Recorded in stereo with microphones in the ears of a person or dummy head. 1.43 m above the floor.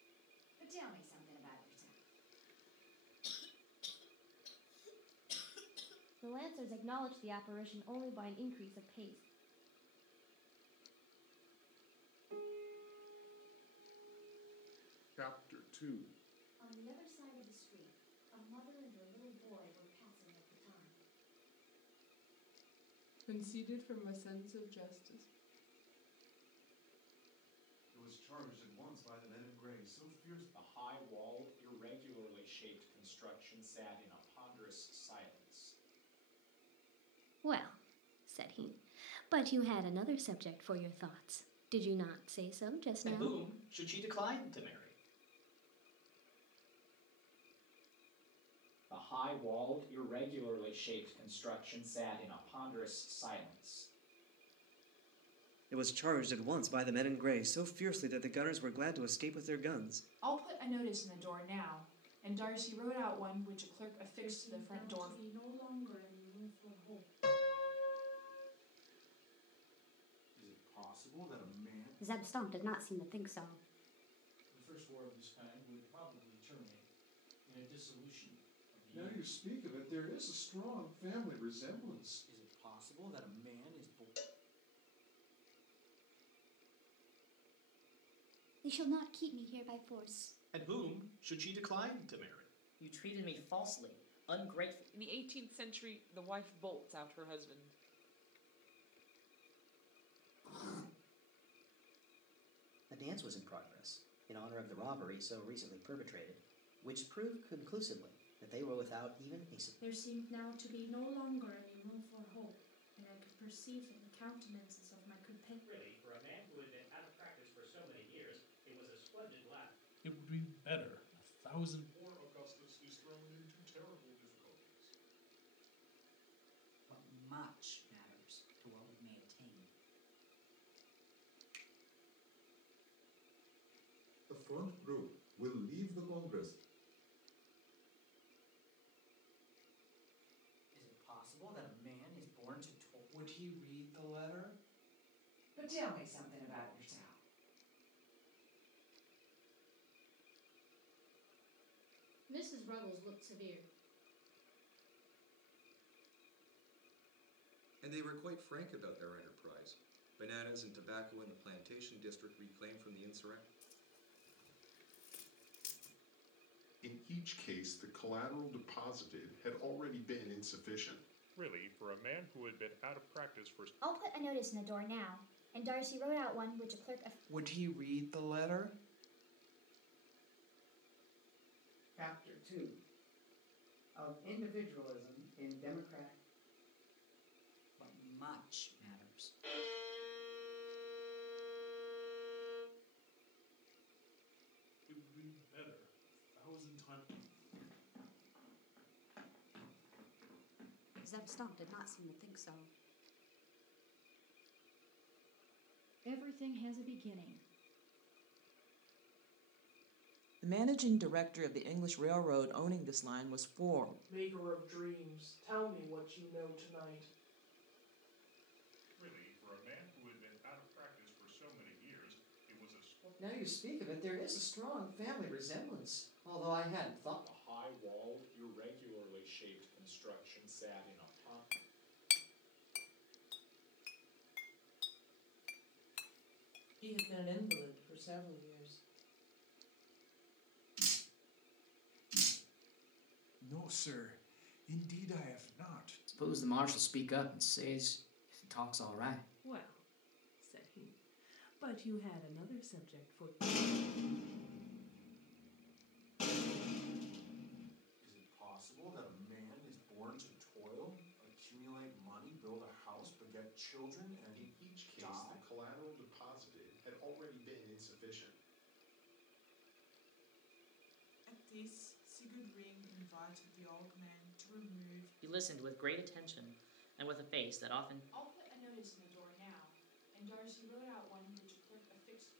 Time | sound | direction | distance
0.6 | a woman speaking | centre (ahead or behind) | 4 m
3.2 | a cough | 75° left (ahead or behind) | 2.5 m
6.2 | a woman speaking | 5° right (ahead or behind) | 0.7 m
12.3 | a piano | 55° right (ahead or behind) | 1.0 m
15.2 | a man speaking | 60° left (ahead or behind) | 0.8 m
16.6 | a woman speaking | 5° right (ahead or behind) | 3.5 m
23.3 | a woman speaking | 80° left | 1.0 m
27.9 | a man speaking | 25° left (ahead or behind) | 3 m
30.5 | a man speaking | centre (ahead or behind) | 4.5 m
37.4 | a woman speaking | 65° right (ahead or behind) | 0.6 m
43.0 | a man speaking | 25° left (ahead or behind) | 3 m
48.9 | a man speaking | centre (ahead or behind) | 4.5 m
55.7 | a man speaking | 45° right (ahead or behind) | 0.6 m
60.2 | a woman speaking | 15° right (ahead or behind) | 2 m
64.2 | a woman speaking | 55° left (ahead or behind) | 3.5 m
67.2 | a piano | 45° left (ahead or behind) | 1.0 m
70.4 | a man speaking | 20° left (ahead or behind) | 4 m
72.0 | a woman speaking | 10° left (ahead or behind) | 1.0 m
74.5 | a man speaking | 30° right (ahead or behind) | 4 m
78.9 | a man speaking | 15° right (ahead or behind) | 5 m
82.3 | a man speaking | 30° right (ahead or behind) | 1.2 m
84.2 | a cowbell | 70° left (ahead or behind) | 0.7 m
88.6 | a woman speaking | 50° right (ahead or behind) | 0.6 m
90.5 | a man speaking | 75° right (ahead or behind) | 1.3 m
92.8 | a man speaking | 65° left (ahead or behind) | 1.3 m
94.9 | a woman speaking | 10° right (ahead or behind) | 0.7 m
100.4 | writing | 60° left (ahead or behind) | 2.5 m
102.9 | a man speaking | 15° right (ahead or behind) | 1.2 m
109.8 | a woman speaking | 55° left (ahead or behind) | 2 m
115.7 | a man speaking | 25° right (ahead or behind) | 3 m
120.0 | a man speaking | 45° left (ahead or behind) | 1.0 m
121.9 | a man speaking | 35° right (ahead or behind) | 3.5 m
126.9 | a man speaking | 70° right (ahead or behind) | 2.5 m
131.5 | a finger snap | 75° right (ahead or behind) | 2 m
134.3 | a man speaking | 70° right (ahead or behind) | 1.8 m
140.7 | a man speaking | centre (ahead or behind) | 3.5 m
143.1 | a woman speaking | 35° right (ahead or behind) | 4 m
145.6 | a woman speaking | 20° right (ahead or behind) | 4 m
152.3 | a woman speaking | 65° right (ahead or behind) | 1.5 m
157.8 | a man speaking | 70° right (ahead or behind) | 1.5 m
163.6 | tearing paper | 55° left (ahead or behind) | 3 m
166.8 | a man speaking | 50° left (ahead or behind) | 1.6 m
171.4 | a man speaking | 30° right (ahead or behind) | 0.6 m
173.8 | a woman speaking | 15° right (ahead or behind) | 0.6 m
177.3 | a woman speaking | 45° right (ahead or behind) | 0.7 m
182.0 | a man speaking | 5° right (ahead or behind) | 4.5 m
187.8 | a man speaking | 70° left (ahead or behind) | 1.2 m
189.4 | a violin | 10° left (ahead or behind) | 1.7 m
194.9 | a man speaking | 45° left (ahead or behind) | 2.5 m
197.1 | running footsteps | 20° left (ahead or behind) | 3 m
201.0 | a woman speaking | 80° left | 0.9 m
206.1 | a woman speaking | 35° right (ahead or behind) | 0.6 m
210.4 | a woman speaking | 55° right (ahead or behind) | 0.5 m
214.1 | a woman speaking | 15° right (ahead or behind) | 3.5 m
219.0 | a man speaking | 35° right (ahead or behind) | 3.5 m
223.2 | a man speaking | 10° right (ahead or behind) | 1.7 m
227.2 | a man speaking | 20° right (ahead or behind) | 4.5 m
231.5 | a clink | 40° left (ahead or behind) | 0.6 m
236.8 | a woman speaking | 35° left (ahead or behind) | 4.5 m
240.8 | dripping | 70° right (ahead or behind) | 2 m
243.4 | a man speaking | 65° left (ahead or behind) | 0.9 m
246.1 | a man speaking | 70° left (ahead or behind) | 1.2 m
249.4 | a woman speaking | 45° left (ahead or behind) | 1.0 m
253.4 | a rattle | 40° left (ahead or behind) | 0.9 m
258.0 | a man speaking | 20° right (ahead or behind) | 3 m
264.4 | a man speaking | 30° right (ahead or behind) | 2.5 m
271.3 | a woman speaking | 70° left (ahead or behind) | 3 m
275.2 | a man speaking | 60° right (ahead or behind) | 0.8 m
278.1 | a woman speaking | 40° left (ahead or behind) | 3 m